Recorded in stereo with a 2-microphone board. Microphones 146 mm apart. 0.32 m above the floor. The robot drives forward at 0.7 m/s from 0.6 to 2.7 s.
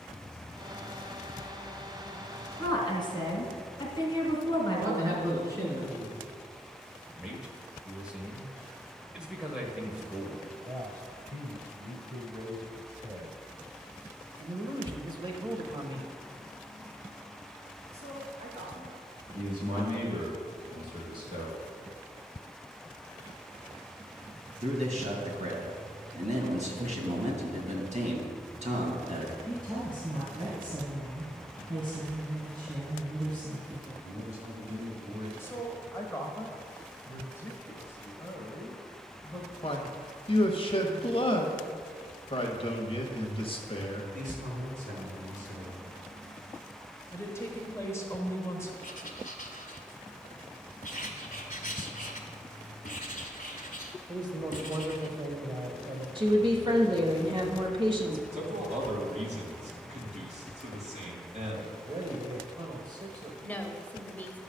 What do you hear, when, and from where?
2.6 s a woman speaking: 30° left (ahead or behind), 1.8 m
4.7 s a man speaking: 20° right (ahead or behind), 3.5 m
7.2 s a man speaking: 5° right (ahead or behind), 1.4 m
10.5 s a man speaking: 25° right (ahead or behind), 1.5 m
14.4 s a man speaking: 30° right (ahead or behind), 1.1 m
17.9 s a man speaking: 50° right (ahead or behind), 3 m
19.3 s a man speaking: 35° right (ahead or behind), 4 m
24.6 s a man speaking: 50° right (ahead or behind), 2.5 m
29.4 s a woman speaking: 30° right (ahead or behind), 2.5 m
34.0 s a man speaking: 45° right (ahead or behind), 2 m
35.4 s a man speaking: 15° left (ahead or behind), 1.5 m
39.6 s a man speaking: 40° left (ahead or behind), 1.3 m
44.1 s a man speaking: 55° right (ahead or behind), 2.5 m
47.1 s a woman speaking: 20° left (ahead or behind), 1.3 m
48.8 s writing: 70° left (ahead or behind), 1.3 m
54.1 s a man speaking: 30° right (ahead or behind), 1.5 m
56.1 s a woman speaking: 35° right (ahead or behind), 1.2 m
58.3 s a man speaking: 50° right (ahead or behind), 2.5 m
61.7 s a man speaking: 30° right (ahead or behind), 1.0 m
63.4 s a woman speaking: 10° left (ahead or behind), 1.0 m